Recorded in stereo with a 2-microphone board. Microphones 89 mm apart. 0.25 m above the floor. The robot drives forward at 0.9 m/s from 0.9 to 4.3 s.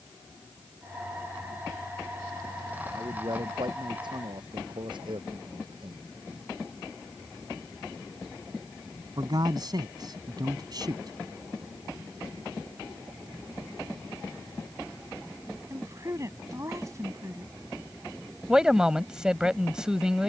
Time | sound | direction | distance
2.9 | a man speaking | 55° right (ahead or behind) | ?
9.2 | a man speaking | 50° right (ahead or behind) | ?
15.7 | a woman speaking | 35° right (ahead or behind) | ?
18.5 | a man speaking | 10° right (ahead or behind) | ?